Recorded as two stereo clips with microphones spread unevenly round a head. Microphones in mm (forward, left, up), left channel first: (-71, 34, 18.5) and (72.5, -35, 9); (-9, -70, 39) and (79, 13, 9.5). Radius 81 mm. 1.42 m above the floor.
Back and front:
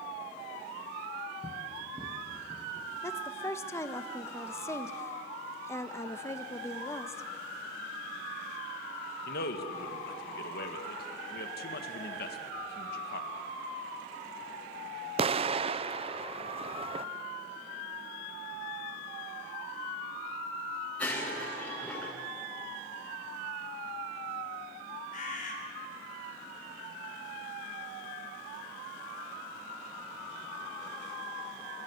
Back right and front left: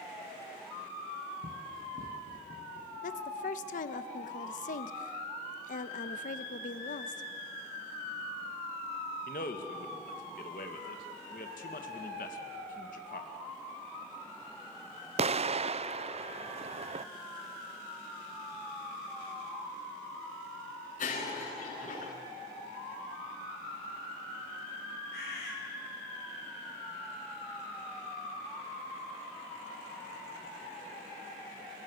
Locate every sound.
1.4 s running footsteps: 35° left, 3 m; by 2.9 s 40° left, 5 m
3.0 s a woman speaking: 130° right, 1.1 m
9.3 s a man speaking: 175° right, 2 m
15.2 s an explosion: 25° left, 0.7 m
21.0 s breaking glass: 125° right, 9.5 m
25.1 s a bird: 160° right, 4 m